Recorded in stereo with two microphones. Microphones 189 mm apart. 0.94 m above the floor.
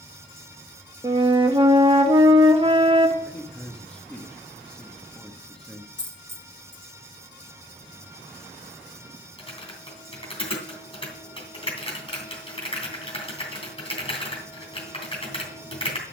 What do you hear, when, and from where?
1.0 s a flute: 25° right (ahead or behind), 1.0 m
3.2 s a man speaking: 5° left (ahead or behind), 1.2 m
6.0 s a dropped coin: 75° left (ahead or behind), 1.5 m
9.4 s typing on a keyboard: 30° left (ahead or behind), 2.5 m